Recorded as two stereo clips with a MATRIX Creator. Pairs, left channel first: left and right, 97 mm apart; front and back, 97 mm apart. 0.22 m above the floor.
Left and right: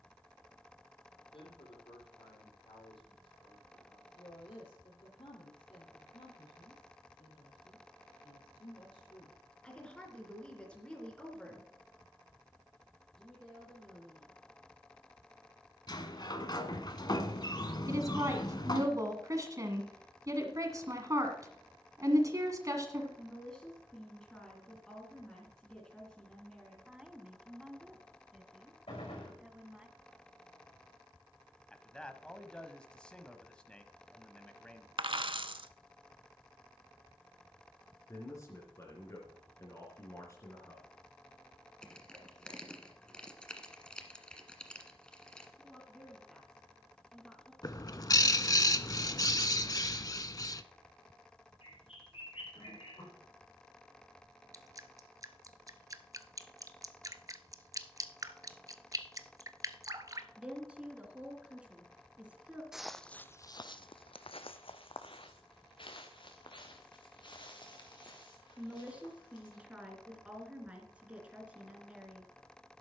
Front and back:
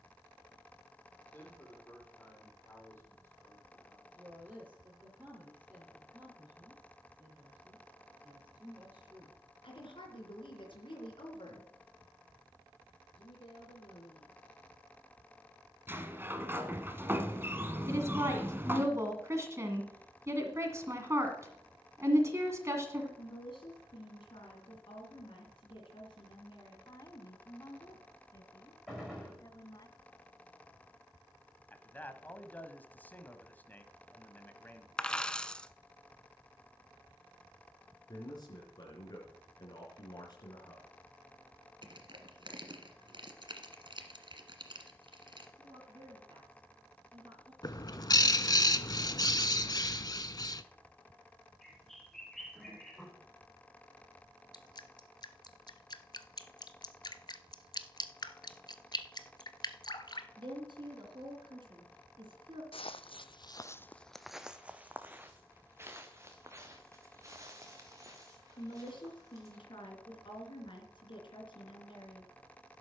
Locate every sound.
1.3 s a man speaking: 70° left, 7.5 m
4.2 s a woman speaking: 110° left, 5.5 m
9.6 s a woman speaking: 10° left, 3.5 m
13.2 s a woman speaking: 5° right, 3 m
15.9 s a sliding door: 115° left, 1.1 m
17.9 s a woman speaking: 130° right, 1.9 m
23.2 s a woman speaking: 10° left, 3 m
26.9 s a woman speaking: 15° right, 1.4 m
28.9 s a gunshot: 90° left, 7 m
31.7 s a man speaking: 25° left, 1.0 m
35.0 s a dropped coin: 80° right, 0.5 m
38.1 s a man speaking: 35° left, 3.5 m
41.8 s crushing: 170° left, 1.5 m
45.6 s a woman speaking: straight behind, 2 m
47.6 s a bird: 45° left, 0.6 m
51.6 s a bird: 85° left, 5.5 m
54.5 s dripping: 40° right, 0.7 m
60.4 s a woman speaking: 165° right, 3 m
62.7 s footsteps: 5° right, 0.8 m; by 69.6 s 125° left, 4.5 m
68.6 s a woman speaking: 15° right, 3 m